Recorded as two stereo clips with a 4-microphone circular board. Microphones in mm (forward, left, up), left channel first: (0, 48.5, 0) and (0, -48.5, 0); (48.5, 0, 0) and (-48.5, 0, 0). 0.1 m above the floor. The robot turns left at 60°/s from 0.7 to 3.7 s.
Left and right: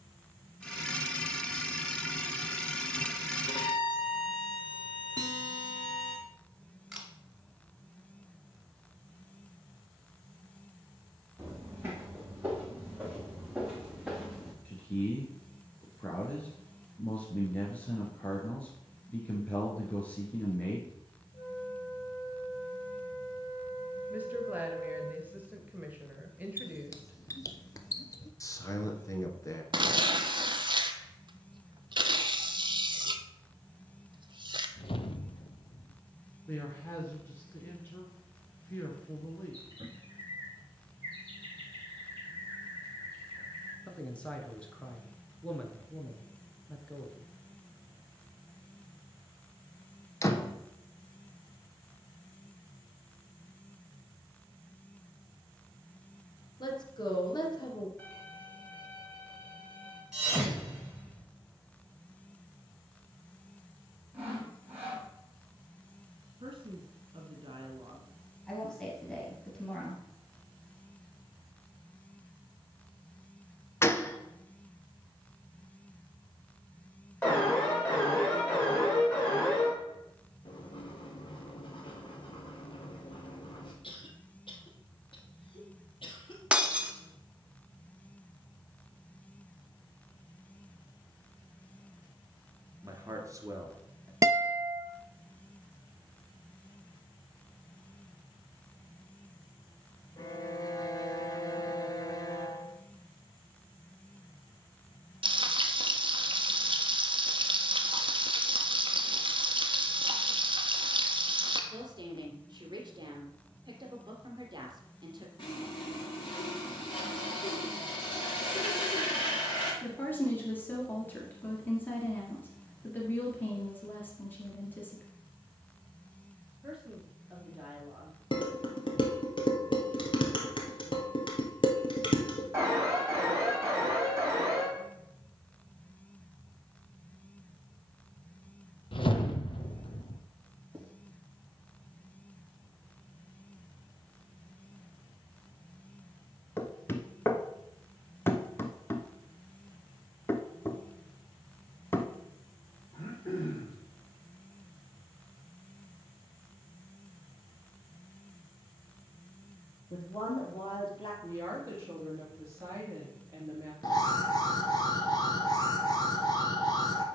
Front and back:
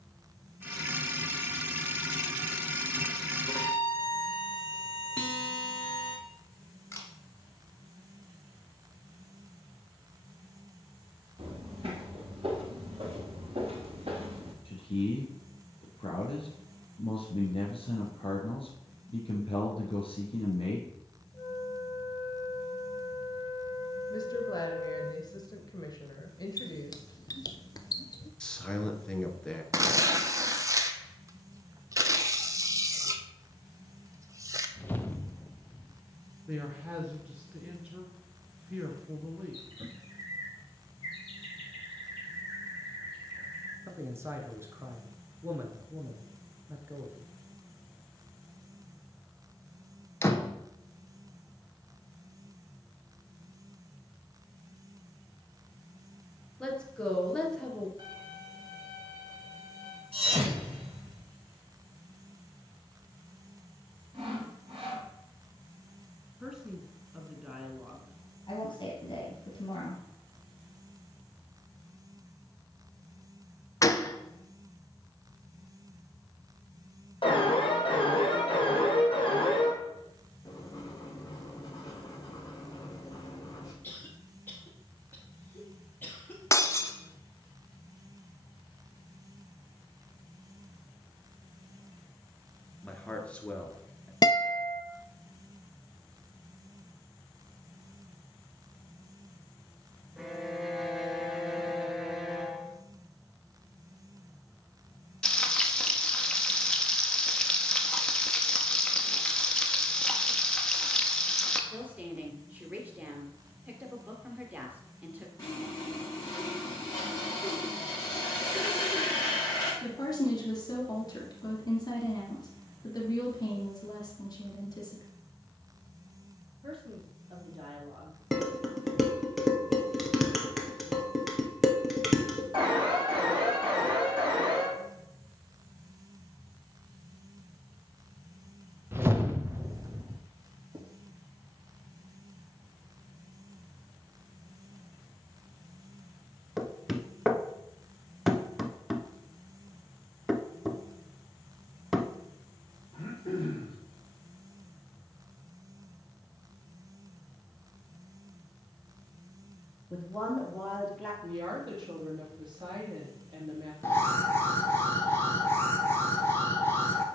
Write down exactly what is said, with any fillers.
To he, the proudest, most magnificent of cardinals, be compelled to go seeking a mate? Mister Vladimir, the Assistant Commissioner, introduced. Silent thing up there. They are hazardous to enter, fearful to leave. Something inside her was crying, "Woman, woman, let go of me." Let's go, let's have a... Persons of the dialogue. I won't say it today, but tomorrow. My heart swelled. Still standing, she reached down, picked up a book from her desk, and took... The parsonage was so altered, both inside and out, that the real pain was less than she had anticipated. Persons of the dialogue. With one wild black... We are the children of Poseidon and the Mac...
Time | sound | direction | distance
3.5 | a violin | 65° left | 2.0 m
5.2 | a guitar | 70° right | 1.4 m
6.9 | a camera shutter | 10° right | 1.8 m
11.4 | footsteps | 155° right | 4.5 m
14.7 | a man speaking | 15° left | 3.5 m
21.3 | a flute | 60° left | 2.5 m
24.1 | a woman speaking | 25° right | 1.6 m
26.6 | a squeak | 40° left | 0.7 m
28.4 | a man speaking | 75° left | 1.3 m
29.7 | tearing paper | 125° right | 0.7 m
34.8 | a whoosh | 70° left | 0.5 m
36.5 | a man speaking | 125° left | 1.3 m
39.5 | a bird | 140° right | 4 m
43.9 | a man speaking | 155° left | 1.5 m
50.2 | a door slam | 50° left | 1.1 m
56.6 | a woman speaking | 80° left | 1.9 m
58.0 | a violin | 160° left | 2.5 m
60.1 | a thud | 175° right | 3.5 m
64.1 | sawing | 160° right | 4.5 m
66.4 | a man speaking | 100° right | 2 m
68.5 | a woman speaking | 5° left | 2.5 m
73.8 | a gunshot | 40° left | 0.8 m
77.2 | an alarm | 20° left | 2.5 m
80.5 | writing | 55° left | 2.0 m
83.8 | a cough | 70° left | 3 m
86.5 | breaking glass | 25° right | 1.0 m
92.8 | a man speaking | 70° right | 1.3 m
94.2 | a guitar | 40° right | 0.7 m
100.2 | a violin | 95° left | 0.9 m
105.2 | frying | 80° right | 0.9 m
111.7 | a woman speaking | 110° right | 1.9 m
115.4 | sawing | 55° left | 4 m
119.8 | a woman speaking | 25° left | 2.5 m
126.6 | a man speaking | 165° right | 3.5 m
128.3 | dishes clattering | 90° left | 1.4 m
132.5 | an alarm | 150° right | 4.5 m
138.9 | a whoosh | 115° left | 0.9 m
140.7 | writing | 150° right | 4 m
146.6 | knocking | 95° left | 0.8 m
152.9 | throat clearing | 40° left | 4.5 m
159.9 | a woman speaking | 80° left | 2.5 m
161.2 | a woman speaking | 145° right | 3.5 m
163.8 | an alarm | 60° left | 1.4 m